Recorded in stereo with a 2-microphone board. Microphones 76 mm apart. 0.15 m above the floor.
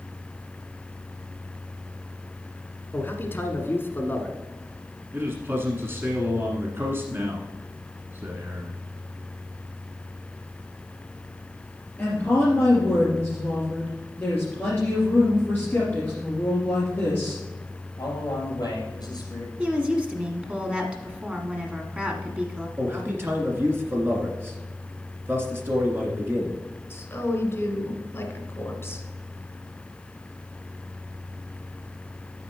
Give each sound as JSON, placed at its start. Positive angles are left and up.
{"t": 2.9, "sound": "a man speaking", "side_deg": 25, "distance_m": 1.2}
{"t": 5.1, "sound": "a man speaking", "side_deg": -30, "distance_m": 1.2}
{"t": 12.0, "sound": "a woman speaking", "side_deg": 20, "distance_m": 3.5}
{"t": 18.0, "sound": "a man speaking", "side_deg": 55, "distance_m": 4.5}
{"t": 19.6, "sound": "a woman speaking", "side_deg": -15, "distance_m": 1.2}
{"t": 22.8, "sound": "a man speaking", "side_deg": -30, "distance_m": 1.9}
{"t": 26.9, "sound": "a woman speaking", "side_deg": 30, "distance_m": 1.8}